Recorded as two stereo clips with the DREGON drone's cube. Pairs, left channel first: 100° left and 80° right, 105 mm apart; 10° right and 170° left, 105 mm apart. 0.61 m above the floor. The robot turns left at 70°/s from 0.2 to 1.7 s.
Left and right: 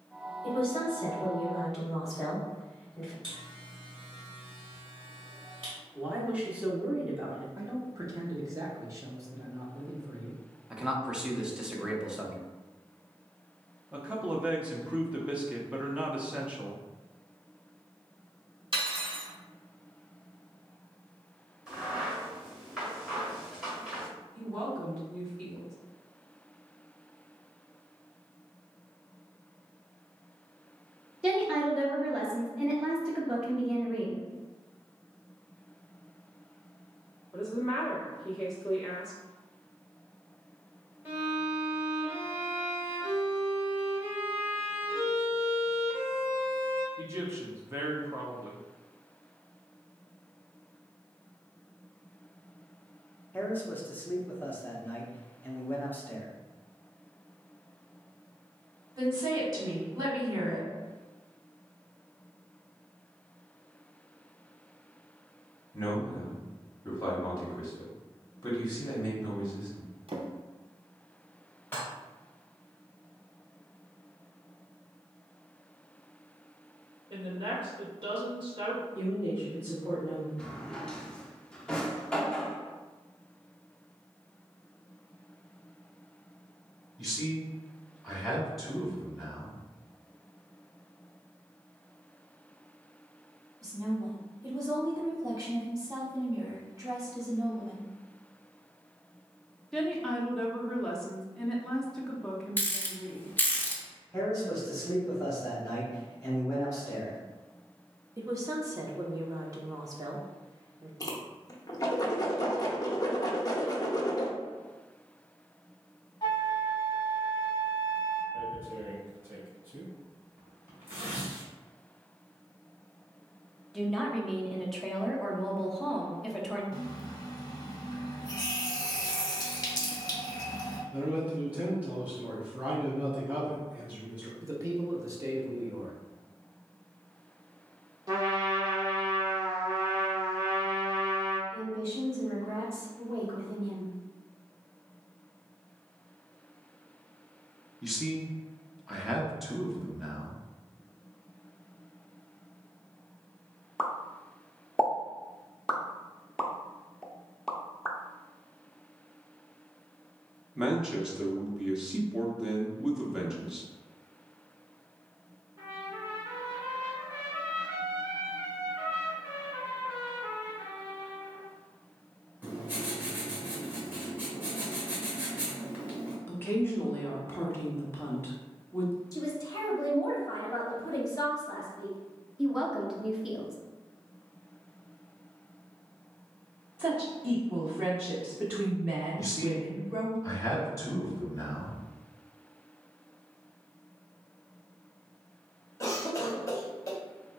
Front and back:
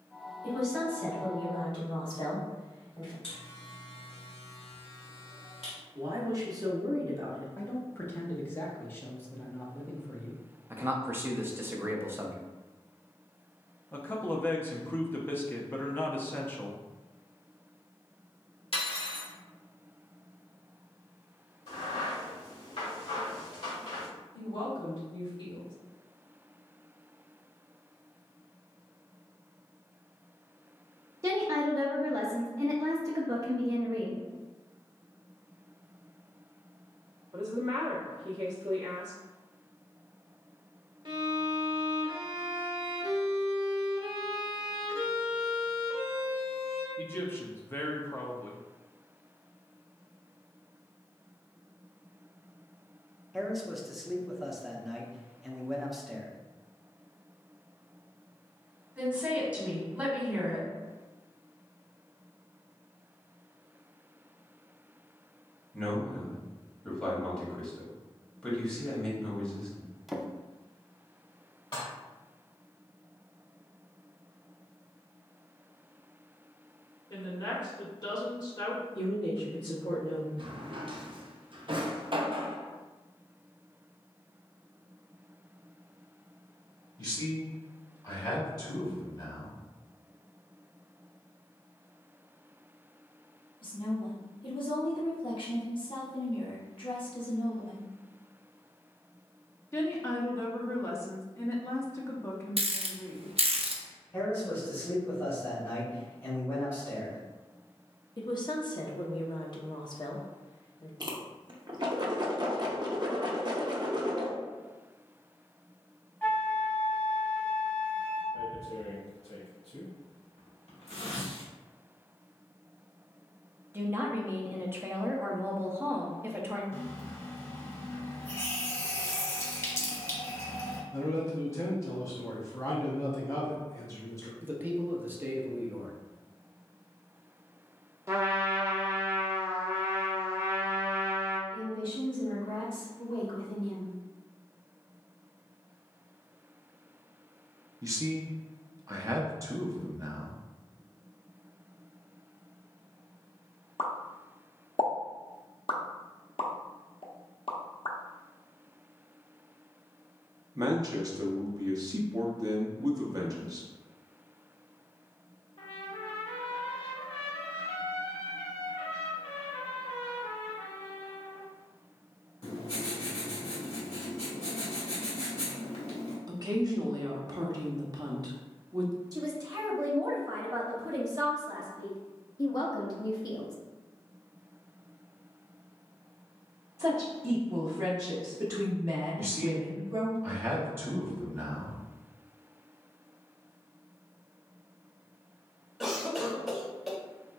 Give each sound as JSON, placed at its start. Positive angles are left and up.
{"t": 0.4, "sound": "a woman speaking", "azimuth_deg": 100, "distance_m": 2.0}
{"t": 3.2, "sound": "a buzzer", "azimuth_deg": -40, "distance_m": 1.5}
{"t": 6.0, "sound": "a woman speaking", "azimuth_deg": -150, "distance_m": 1.0}
{"t": 7.6, "sound": "a man speaking", "azimuth_deg": -65, "distance_m": 0.8}
{"t": 10.7, "sound": "a man speaking", "azimuth_deg": -150, "distance_m": 0.6}
{"t": 13.9, "sound": "a man speaking", "azimuth_deg": -30, "distance_m": 0.6}
{"t": 18.7, "sound": "cutlery clinking", "azimuth_deg": -40, "distance_m": 1.3}
{"t": 21.7, "sound": "a crack", "azimuth_deg": 5, "distance_m": 1.9}
{"t": 24.3, "sound": "a woman speaking", "azimuth_deg": 15, "distance_m": 1.8}
{"t": 31.2, "sound": "a woman speaking", "azimuth_deg": -150, "distance_m": 0.6}
{"t": 37.3, "sound": "a woman speaking", "azimuth_deg": -170, "distance_m": 0.9}
{"t": 41.0, "sound": "a violin", "azimuth_deg": -145, "distance_m": 1.0}
{"t": 47.0, "sound": "a man speaking", "azimuth_deg": -55, "distance_m": 0.7}
{"t": 53.3, "sound": "a man speaking", "azimuth_deg": 85, "distance_m": 0.7}
{"t": 59.0, "sound": "a woman speaking", "azimuth_deg": -120, "distance_m": 1.7}
{"t": 65.7, "sound": "a man speaking", "azimuth_deg": 55, "distance_m": 1.2}
{"t": 70.1, "sound": "a drawer", "azimuth_deg": -100, "distance_m": 0.5}
{"t": 71.7, "sound": "dishes clattering", "azimuth_deg": 30, "distance_m": 1.1}
{"t": 77.1, "sound": "a woman speaking", "azimuth_deg": -50, "distance_m": 1.4}
{"t": 79.0, "sound": "a woman speaking", "azimuth_deg": -25, "distance_m": 1.3}
{"t": 80.4, "sound": "a drawer", "azimuth_deg": 180, "distance_m": 0.6}
{"t": 87.0, "sound": "a man speaking", "azimuth_deg": 10, "distance_m": 1.6}
{"t": 93.6, "sound": "a woman speaking", "azimuth_deg": -30, "distance_m": 1.2}
{"t": 99.7, "sound": "a woman speaking", "azimuth_deg": 20, "distance_m": 0.6}
{"t": 102.6, "sound": "a rattle", "azimuth_deg": 170, "distance_m": 0.6}
{"t": 104.1, "sound": "a man speaking", "azimuth_deg": 25, "distance_m": 1.5}
{"t": 108.2, "sound": "a woman speaking", "azimuth_deg": -35, "distance_m": 0.8}
{"t": 111.0, "sound": "a whoosh", "azimuth_deg": 140, "distance_m": 0.6}
{"t": 116.2, "sound": "a flute", "azimuth_deg": 60, "distance_m": 0.8}
{"t": 118.3, "sound": "tearing paper", "azimuth_deg": -10, "distance_m": 1.9}
{"t": 123.7, "sound": "a woman speaking", "azimuth_deg": -175, "distance_m": 0.7}
{"t": 126.7, "sound": "a running tap", "azimuth_deg": 50, "distance_m": 0.9}
{"t": 130.9, "sound": "a man speaking", "azimuth_deg": -25, "distance_m": 0.8}
{"t": 134.4, "sound": "a man speaking", "azimuth_deg": -125, "distance_m": 0.8}
{"t": 138.1, "sound": "a trumpet", "azimuth_deg": -125, "distance_m": 0.7}
{"t": 141.5, "sound": "a woman speaking", "azimuth_deg": -25, "distance_m": 1.8}
{"t": 147.8, "sound": "a man speaking", "azimuth_deg": -165, "distance_m": 0.6}
{"t": 153.8, "sound": "a pop", "azimuth_deg": 15, "distance_m": 0.5}
{"t": 160.6, "sound": "a man speaking", "azimuth_deg": -160, "distance_m": 0.8}
{"t": 165.6, "sound": "a trumpet", "azimuth_deg": -20, "distance_m": 1.2}
{"t": 172.4, "sound": "writing", "azimuth_deg": -5, "distance_m": 1.5}
{"t": 176.3, "sound": "a woman speaking", "azimuth_deg": 150, "distance_m": 0.8}
{"t": 179.1, "sound": "a woman speaking", "azimuth_deg": 135, "distance_m": 1.0}
{"t": 182.4, "sound": "a woman speaking", "azimuth_deg": 0, "distance_m": 0.9}
{"t": 186.8, "sound": "a woman speaking", "azimuth_deg": -150, "distance_m": 1.0}
{"t": 189.2, "sound": "a man speaking", "azimuth_deg": 120, "distance_m": 1.1}
{"t": 195.8, "sound": "a cough", "azimuth_deg": 85, "distance_m": 0.9}